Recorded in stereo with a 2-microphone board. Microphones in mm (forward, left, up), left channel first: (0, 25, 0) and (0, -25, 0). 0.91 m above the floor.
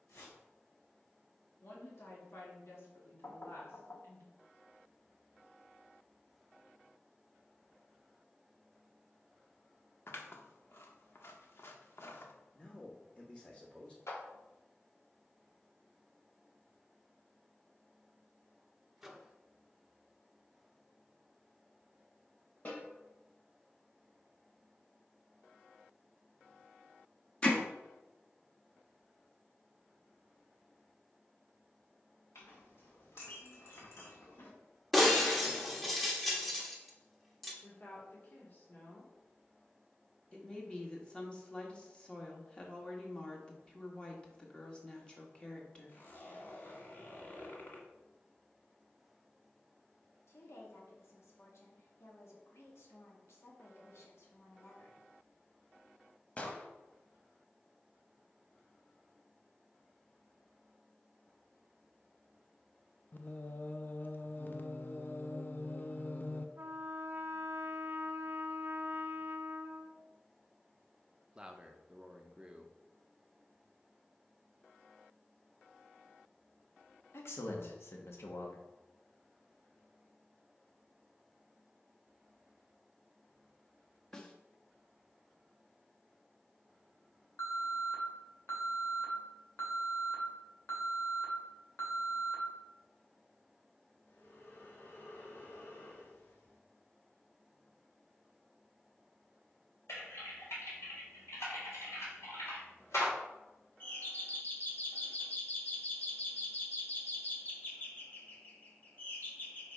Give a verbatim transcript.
one who died fighting desperately to the last, and no, at least I suppose. Without the kiss, no? It may be that some slightest soil had already marred the pure white of the girl's natural character. Two days after this misfortune, there arose a great storm which separated the ships from one another. Louder, the roaring grew. Excellent, said Mister Wog.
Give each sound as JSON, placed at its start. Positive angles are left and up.
{"t": 0.1, "sound": "a whoosh", "side_deg": 70, "distance_m": 3.5}
{"t": 1.6, "sound": "a woman speaking", "side_deg": 70, "distance_m": 1.8}
{"t": 3.2, "sound": "knocking", "side_deg": 65, "distance_m": 1.0}
{"t": 10.1, "sound": "scissors", "side_deg": 55, "distance_m": 0.8}
{"t": 12.5, "sound": "a man speaking", "side_deg": 30, "distance_m": 1.7}
{"t": 14.1, "sound": "a clap", "side_deg": 75, "distance_m": 3.0}
{"t": 19.0, "sound": "a microwave", "side_deg": -5, "distance_m": 0.8}
{"t": 22.6, "sound": "a snare drum", "side_deg": 35, "distance_m": 3.5}
{"t": 27.4, "sound": "hammering", "side_deg": 25, "distance_m": 1.3}
{"t": 32.4, "sound": "a clink", "side_deg": 70, "distance_m": 2.0}
{"t": 34.9, "sound": "breaking glass", "side_deg": 0, "distance_m": 1.4}
{"t": 37.6, "sound": "a woman speaking", "side_deg": 40, "distance_m": 2.0}
{"t": 40.3, "sound": "a woman speaking", "side_deg": 20, "distance_m": 1.5}
{"t": 45.9, "sound": "a zipper", "side_deg": 45, "distance_m": 1.9}
{"t": 50.3, "sound": "a woman speaking", "side_deg": 70, "distance_m": 2.0}
{"t": 56.4, "sound": "an explosion", "side_deg": 30, "distance_m": 1.0}
{"t": 63.1, "sound": "singing", "side_deg": 45, "distance_m": 0.5}
{"t": 66.6, "sound": "a trumpet", "side_deg": -50, "distance_m": 0.6}
{"t": 71.3, "sound": "a man speaking", "side_deg": -20, "distance_m": 0.7}
{"t": 77.1, "sound": "a man speaking", "side_deg": 60, "distance_m": 1.3}
{"t": 84.1, "sound": "a snare drum", "side_deg": 15, "distance_m": 0.8}
{"t": 87.4, "sound": "an alarm", "side_deg": 70, "distance_m": 2.0}
{"t": 94.1, "sound": "breathing", "side_deg": 45, "distance_m": 1.5}
{"t": 99.9, "sound": "typing on a keyboard", "side_deg": 80, "distance_m": 3.5}
{"t": 103.8, "sound": "a doorbell", "side_deg": 40, "distance_m": 1.9}